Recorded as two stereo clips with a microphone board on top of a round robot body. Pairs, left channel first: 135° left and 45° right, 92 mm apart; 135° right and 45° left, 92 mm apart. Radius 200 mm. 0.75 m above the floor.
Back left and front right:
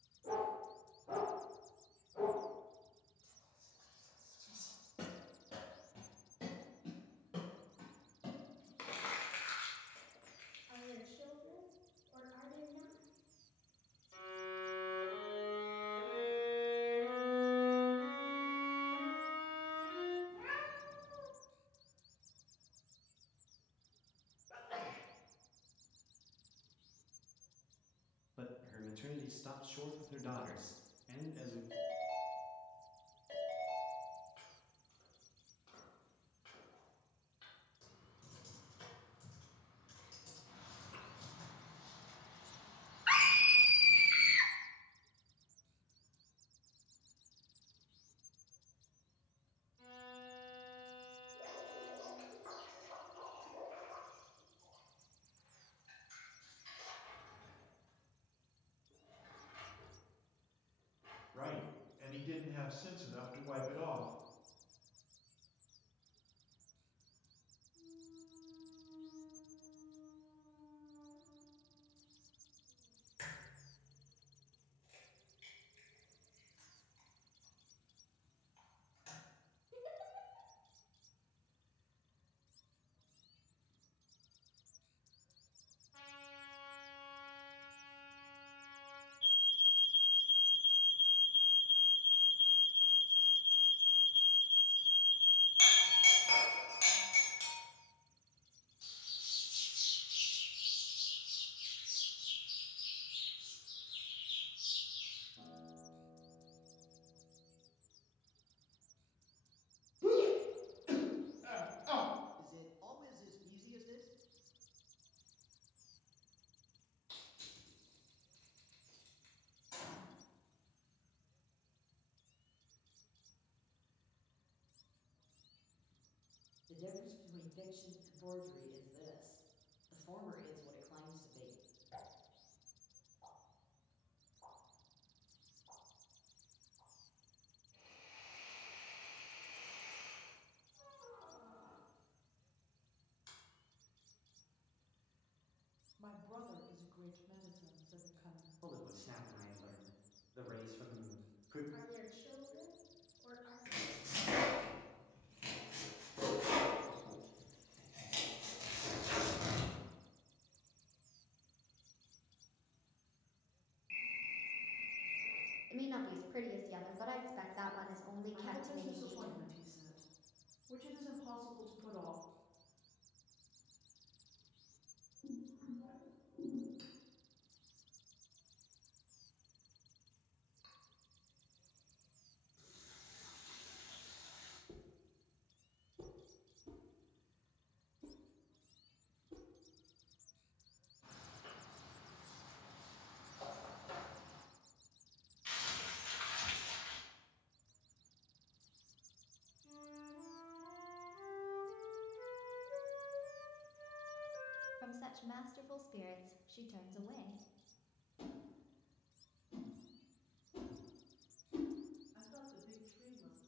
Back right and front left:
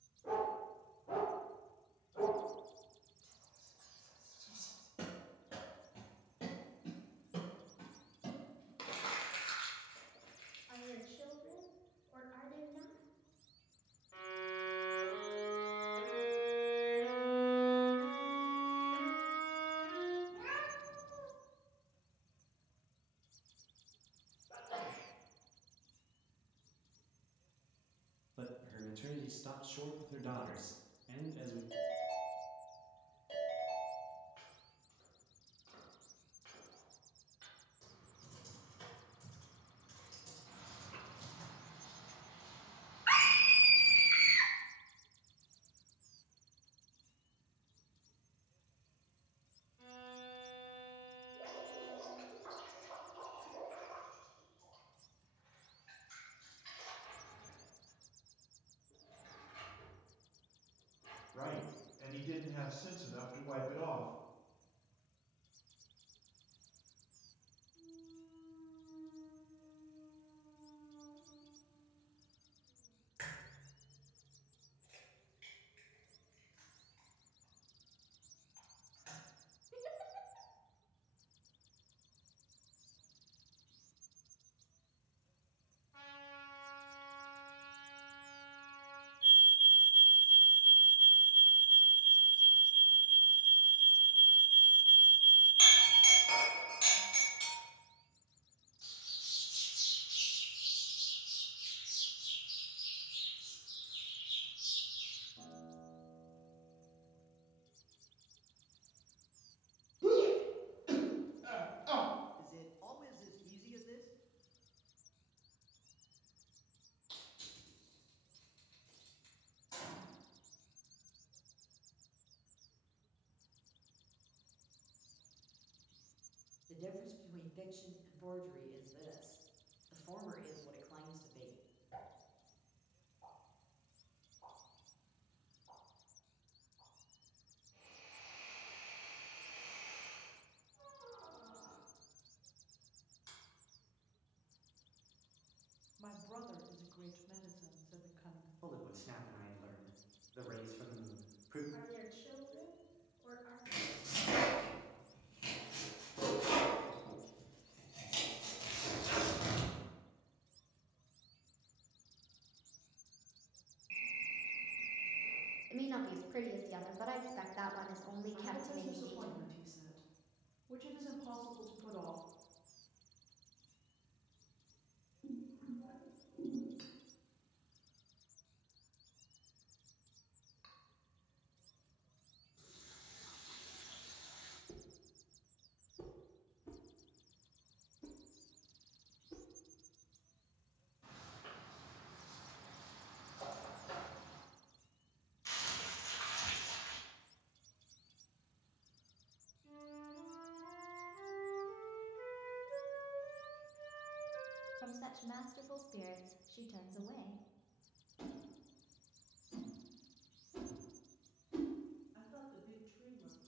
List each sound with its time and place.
0.2 s a dog barking: 40° right, 0.7 m; by 2.4 s 165° right, 1.0 m
3.2 s whispering: 15° right, 1.1 m
5.0 s running footsteps: 55° left, 0.8 m; by 8.7 s 130° right, 1.8 m
8.8 s crumpling: 155° right, 0.7 m
10.7 s a woman speaking: 55° right, 0.8 m
14.1 s a violin: 160° left, 1.1 m
20.3 s a cat meowing: 110° right, 0.6 m
24.5 s a sneeze: 135° right, 0.7 m
28.4 s a man speaking: 30° left, 0.7 m
31.7 s a ringtone: 120° right, 1.3 m
34.4 s chopping: 100° left, 0.8 m
37.8 s typing on a keyboard: 175° left, 0.9 m
40.5 s footsteps: 25° right, 1.1 m; by 44.1 s 145° right, 1.5 m
43.1 s a scream: 105° right, 0.7 m
49.8 s a violin: 175° left, 2.0 m
51.3 s dripping: 45° right, 0.6 m
57.0 s a drawer: 115° right, 0.8 m
61.3 s a man speaking: 120° right, 0.9 m
67.8 s a clunk: 165° left, 1.0 m
73.2 s a crack: 125° left, 0.8 m
79.7 s a giggle: 45° right, 0.7 m
85.9 s a trumpet: straight behind, 1.9 m
89.2 s a fire alarm: 35° left, 1.6 m
95.6 s a clink: 165° right, 1.1 m
98.8 s a bird: 175° left, 0.5 m
105.4 s a guitar: 75° right, 0.7 m
110.0 s a shout: 15° left, 1.3 m
112.4 s a man speaking: 75° right, 0.6 m
117.1 s crushing: 165° right, 1.6 m
119.7 s a gunshot: straight behind, 1.9 m
126.7 s a woman speaking: 140° left, 0.9 m
131.9 s a pop: 170° right, 1.7 m
137.7 s a hiss: 20° right, 0.6 m
140.7 s a squeak: 100° right, 1.2 m
143.3 s a finger snap: 175° left, 1.8 m
146.0 s a woman speaking: 55° right, 0.7 m
148.6 s a man speaking: 10° right, 0.9 m
151.7 s a woman speaking: straight behind, 1.2 m
153.7 s chopping: 105° right, 1.5 m
158.6 s tearing paper: 95° right, 0.6 m
163.9 s an alarm: 50° left, 0.7 m
165.7 s a woman speaking: 5° right, 0.6 m
168.3 s a woman speaking: 10° left, 0.9 m
175.2 s boiling: 175° right, 1.5 m
176.8 s a clink: 55° right, 0.8 m
182.6 s a running tap: 165° right, 0.6 m
184.7 s a whoosh: 70° right, 0.5 m
191.0 s footsteps: 175° right, 1.2 m; by 194.4 s 60° left, 1.3 m
193.4 s knocking: 170° left, 1.3 m
195.4 s crumpling: 160° right, 1.1 m
199.6 s a flute: 160° left, 1.4 m
204.8 s a woman speaking: straight behind, 0.5 m
208.2 s a whoosh: 135° left, 0.8 m
212.1 s a woman speaking: 5° right, 1.3 m